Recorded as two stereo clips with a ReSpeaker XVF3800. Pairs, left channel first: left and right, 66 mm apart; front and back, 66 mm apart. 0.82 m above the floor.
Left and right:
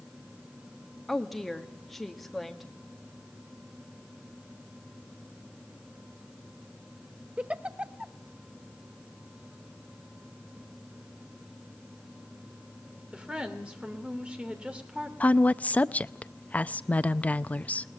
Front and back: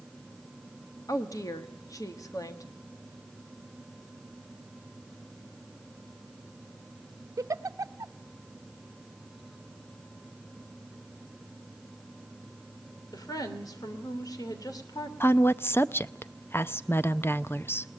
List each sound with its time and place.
1.1 s a woman speaking: straight ahead, 1.7 m
7.4 s a giggle: 155° right, 0.6 m
13.1 s a woman speaking: 15° right, 3 m
15.2 s a woman speaking: 30° left, 0.6 m